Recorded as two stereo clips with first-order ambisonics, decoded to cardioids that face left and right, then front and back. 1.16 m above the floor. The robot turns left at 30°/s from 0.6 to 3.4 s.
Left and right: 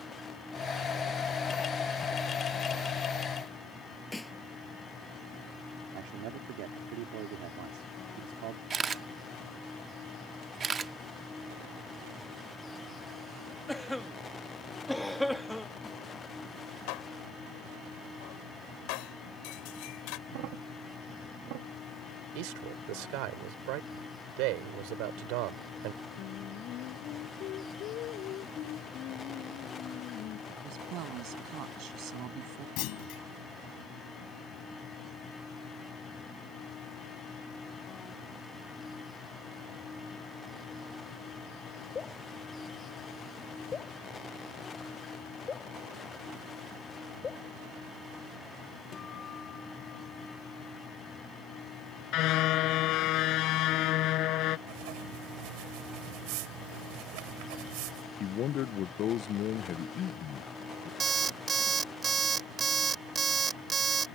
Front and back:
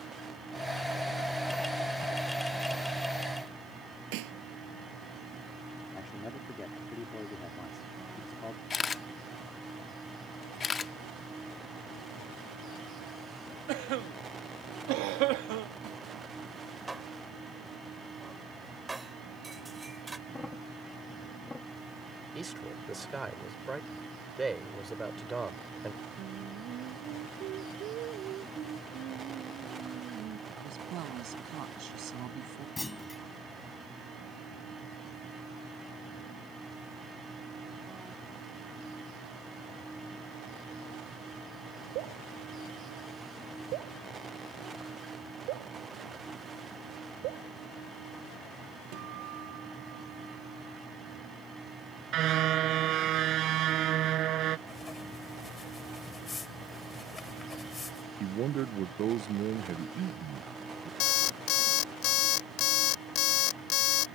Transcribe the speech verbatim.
Actually, never forget how pretty boy we had once. It's called... Eastward, the sky was bright. Day was about to dawn, and... As well as clutch you saw before. He wondered what those men had eaten.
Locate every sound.
4.1 s a snare drum: 175° left
5.9 s a man speaking: 80° right
8.7 s a camera shutter: 50° right
13.7 s a cough: 175° left
16.9 s dishes clattering: 100° left
20.3 s a crack: 80° right
22.4 s a man speaking: 105° right
26.2 s singing: 135° left
30.5 s a woman speaking: 135° right
32.8 s a clunk: 80° left
42.0 s dripping: 155° left
48.9 s a guitar: 150° left
52.1 s a car horn: 130° left
54.7 s writing: 75° right
58.2 s a man speaking: 135° left
61.0 s an alarm clock: 20° right